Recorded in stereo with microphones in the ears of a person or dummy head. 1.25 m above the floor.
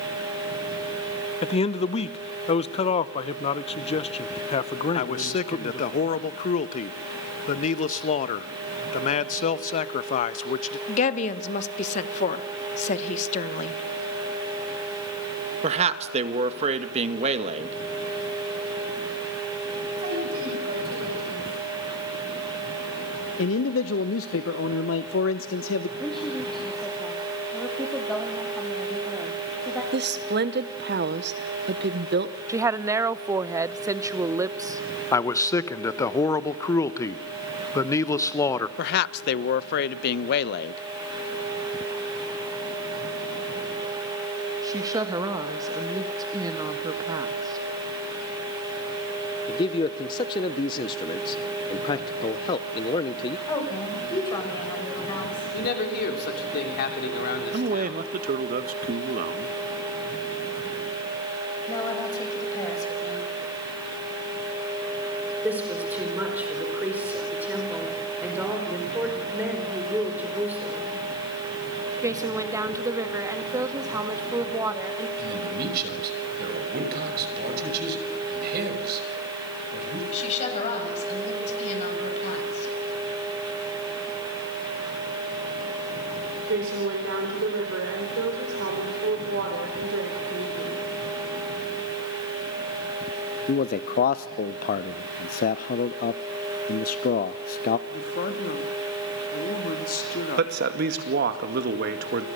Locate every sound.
1.4 s a man speaking: 30° left (ahead or behind), 0.9 m
5.0 s a man speaking: 35° left (ahead or behind), 0.9 m
10.9 s a woman speaking: 45° left (ahead or behind), 1.4 m
15.6 s a woman speaking: 35° right (ahead or behind), 1.7 m
20.0 s a woman speaking: 50° right (ahead or behind), 7 m
23.4 s a man speaking: 70° left (ahead or behind), 1.0 m
26.0 s a woman speaking: centre (ahead or behind), 3 m
29.9 s a woman speaking: 55° right (ahead or behind), 1.0 m
32.5 s a woman speaking: 20° right (ahead or behind), 0.6 m
35.1 s a man speaking: 15° left (ahead or behind), 0.8 m
38.8 s a woman speaking: 65° left (ahead or behind), 0.7 m
44.6 s a woman speaking: 20° right (ahead or behind), 1.4 m
49.5 s a man speaking: 30° left (ahead or behind), 0.7 m
53.5 s a woman speaking: 20° left (ahead or behind), 6.5 m
55.5 s a man speaking: 50° left (ahead or behind), 3.5 m
57.5 s a man speaking: 45° right (ahead or behind), 1.4 m
61.7 s a woman speaking: 25° left (ahead or behind), 6 m
65.4 s a woman speaking: 5° right (ahead or behind), 4.5 m
72.0 s a woman speaking: 15° right (ahead or behind), 2.5 m
75.2 s a man speaking: 55° right (ahead or behind), 5.5 m
80.1 s a woman speaking: 45° left (ahead or behind), 8 m
86.5 s a woman speaking: 80° right, 4 m
93.5 s a man speaking: 45° left (ahead or behind), 0.7 m
97.9 s a woman speaking: 45° left (ahead or behind), 2.5 m
100.4 s a man speaking: 60° right (ahead or behind), 2 m